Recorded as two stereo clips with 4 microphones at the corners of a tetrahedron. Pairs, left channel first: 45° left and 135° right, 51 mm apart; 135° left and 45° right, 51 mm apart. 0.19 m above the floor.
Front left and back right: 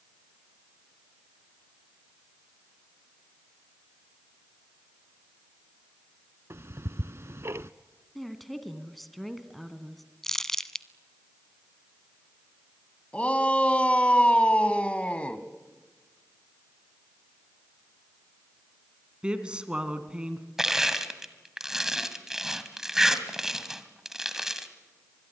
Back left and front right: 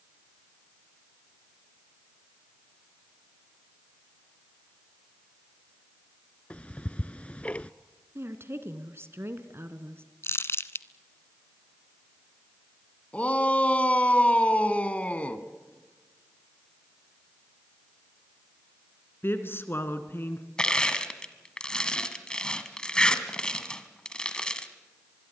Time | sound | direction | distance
6.5 | ticking | 160° right | 0.5 m
8.2 | a woman speaking | 45° right | 1.8 m
10.2 | crumpling | 125° left | 0.7 m
13.1 | a shout | 90° left | 1.7 m
19.2 | a woman speaking | 160° left | 2 m
20.6 | crushing | 160° left | 1.7 m